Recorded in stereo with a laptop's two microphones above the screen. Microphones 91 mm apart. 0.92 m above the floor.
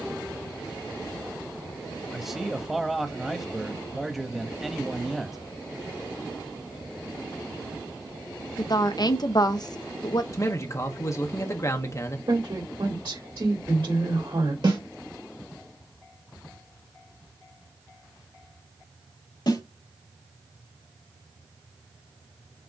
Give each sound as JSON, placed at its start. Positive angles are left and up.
{"t": 2.1, "sound": "a man speaking", "side_deg": 0, "distance_m": 0.8}
{"t": 8.6, "sound": "a woman speaking", "side_deg": 50, "distance_m": 0.5}
{"t": 10.3, "sound": "a man speaking", "side_deg": 40, "distance_m": 0.7}
{"t": 12.3, "sound": "a woman speaking", "side_deg": -80, "distance_m": 3.0}
{"t": 14.6, "sound": "a snare drum", "side_deg": -75, "distance_m": 3.0}
{"t": 19.5, "sound": "a snare drum", "side_deg": 60, "distance_m": 2.0}